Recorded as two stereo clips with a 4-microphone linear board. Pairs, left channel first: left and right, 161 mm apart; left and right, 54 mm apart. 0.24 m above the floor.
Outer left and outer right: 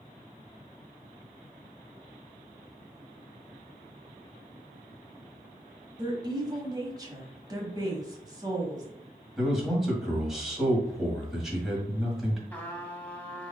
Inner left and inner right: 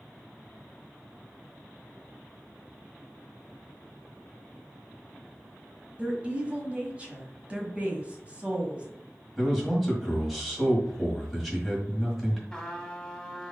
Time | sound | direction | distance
6.0 | a woman speaking | 25° right (ahead or behind) | 1.3 m
9.4 | a man speaking | centre (ahead or behind) | 1.6 m
12.5 | a trumpet | 10° left (ahead or behind) | 0.9 m